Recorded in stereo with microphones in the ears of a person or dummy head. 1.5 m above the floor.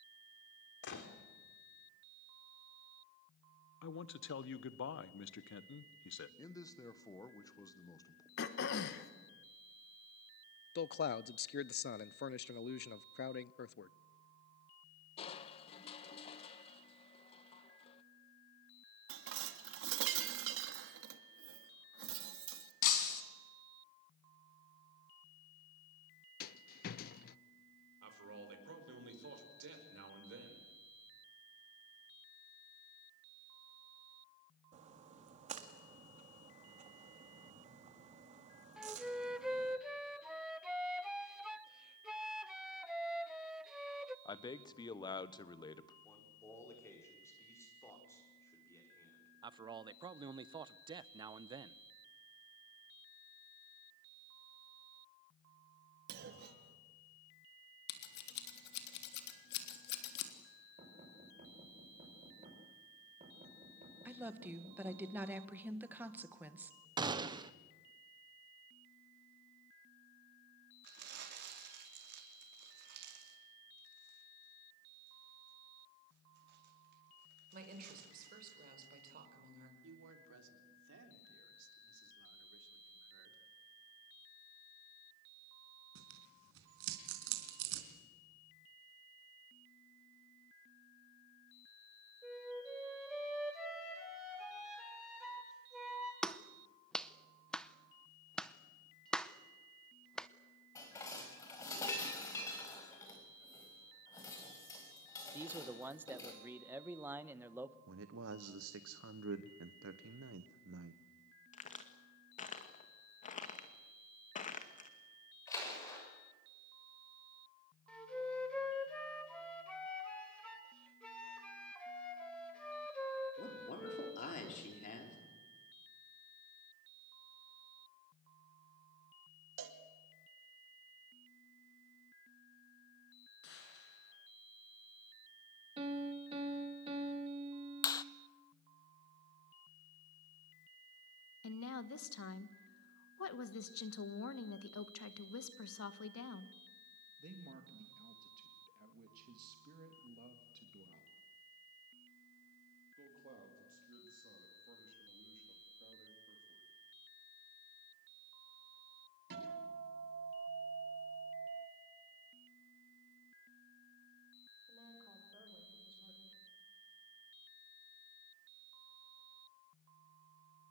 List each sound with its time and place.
0.8 s a gunshot: 65° left (ahead or behind), 2.5 m
3.8 s a man speaking: 70° left (ahead or behind), 0.9 m
6.4 s a man speaking: 20° left (ahead or behind), 1.3 m
8.4 s throat clearing: 60° left (ahead or behind), 1.6 m
10.8 s a man speaking: 55° left (ahead or behind), 0.5 m
15.2 s crushing: 30° left (ahead or behind), 1.0 m
19.1 s dishes clattering: 65° right (ahead or behind), 1.5 m
22.8 s breaking glass: 45° left (ahead or behind), 3.5 m
26.4 s a rattle: 50° left (ahead or behind), 0.6 m
28.0 s a man speaking: 70° right (ahead or behind), 5 m
34.7 s a splash: 40° right (ahead or behind), 1.6 m
38.8 s a flute: 5° right (ahead or behind), 0.5 m
44.2 s a man speaking: 25° left (ahead or behind), 1.0 m
46.0 s a man speaking: 15° left (ahead or behind), 5 m
49.4 s a man speaking: 25° right (ahead or behind), 0.6 m
56.1 s a clunk: 60° right (ahead or behind), 2.5 m
57.9 s scissors: 60° left (ahead or behind), 3 m
60.8 s knocking: 40° right (ahead or behind), 6.5 m
64.0 s a woman speaking: 10° right (ahead or behind), 1.6 m
67.0 s a gunshot: 20° right (ahead or behind), 0.8 m
70.8 s crumpling: 60° right (ahead or behind), 4 m
77.5 s a woman speaking: 50° right (ahead or behind), 5 m
79.8 s a man speaking: 75° right (ahead or behind), 3.5 m
86.0 s tearing paper: 70° right (ahead or behind), 4 m
92.2 s a flute: centre (ahead or behind), 8.5 m
96.2 s a clap: centre (ahead or behind), 0.7 m
100.8 s dishes clattering: 15° left (ahead or behind), 5 m
105.3 s a man speaking: 15° right (ahead or behind), 0.9 m
107.9 s a man speaking: 70° right (ahead or behind), 1.0 m
111.5 s a crack: 40° left (ahead or behind), 1.7 m
115.5 s a splash: 15° left (ahead or behind), 7 m
117.9 s a flute: 5° left (ahead or behind), 3 m
123.4 s a man speaking: 45° left (ahead or behind), 5 m
129.6 s a cowbell: 80° right, 2 m
133.4 s a gunshot: 65° left (ahead or behind), 6 m
135.8 s a piano: 35° right (ahead or behind), 3 m
137.8 s a clap: 15° left (ahead or behind), 0.7 m
141.4 s a woman speaking: 85° left, 1.5 m
147.2 s a man speaking: 55° right (ahead or behind), 1.8 m
153.0 s a man speaking: 45° right (ahead or behind), 3 m
159.3 s a guitar: 60° right (ahead or behind), 8.5 m
164.7 s a woman speaking: 20° right (ahead or behind), 6 m